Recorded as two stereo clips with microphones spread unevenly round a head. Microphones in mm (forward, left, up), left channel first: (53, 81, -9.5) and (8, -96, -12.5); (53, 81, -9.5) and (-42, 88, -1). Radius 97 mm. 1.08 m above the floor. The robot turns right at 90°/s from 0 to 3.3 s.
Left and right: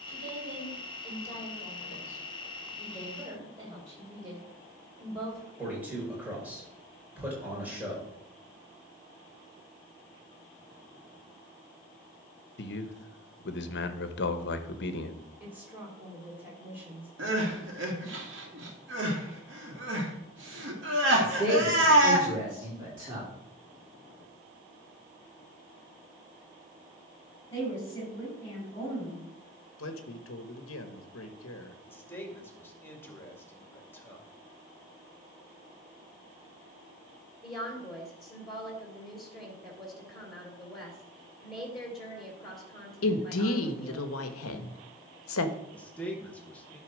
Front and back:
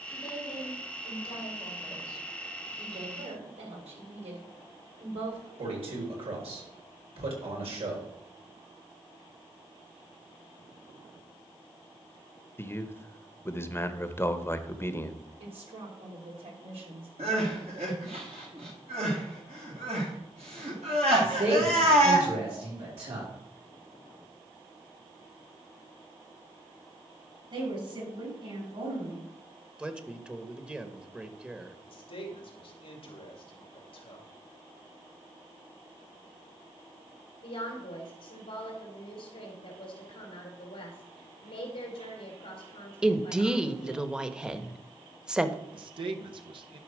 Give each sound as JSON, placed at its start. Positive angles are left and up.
{"t": 0.1, "sound": "a woman speaking", "azimuth_deg": -105, "distance_m": 5.0}
{"t": 5.6, "sound": "a man speaking", "azimuth_deg": 175, "distance_m": 4.0}
{"t": 12.6, "sound": "a man speaking", "azimuth_deg": 60, "distance_m": 1.1}
{"t": 15.4, "sound": "a woman speaking", "azimuth_deg": 175, "distance_m": 3.0}
{"t": 17.2, "sound": "crying", "azimuth_deg": -135, "distance_m": 2.5}
{"t": 21.2, "sound": "a man speaking", "azimuth_deg": -170, "distance_m": 3.5}
{"t": 27.5, "sound": "a woman speaking", "azimuth_deg": 155, "distance_m": 5.5}
{"t": 29.8, "sound": "a man speaking", "azimuth_deg": 95, "distance_m": 1.2}
{"t": 31.9, "sound": "a man speaking", "azimuth_deg": 0, "distance_m": 2.0}
{"t": 37.4, "sound": "a woman speaking", "azimuth_deg": -15, "distance_m": 3.0}
{"t": 43.0, "sound": "a woman speaking", "azimuth_deg": 95, "distance_m": 1.1}
{"t": 45.7, "sound": "a man speaking", "azimuth_deg": 160, "distance_m": 1.1}